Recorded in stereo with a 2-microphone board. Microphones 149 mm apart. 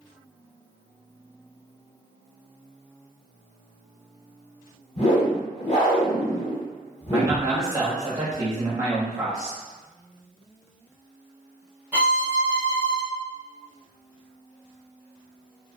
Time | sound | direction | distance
5.0 | a whoosh | 50° left (ahead or behind) | 0.8 m
7.1 | a man speaking | 20° right (ahead or behind) | 1.1 m
11.9 | a violin | 10° right (ahead or behind) | 0.7 m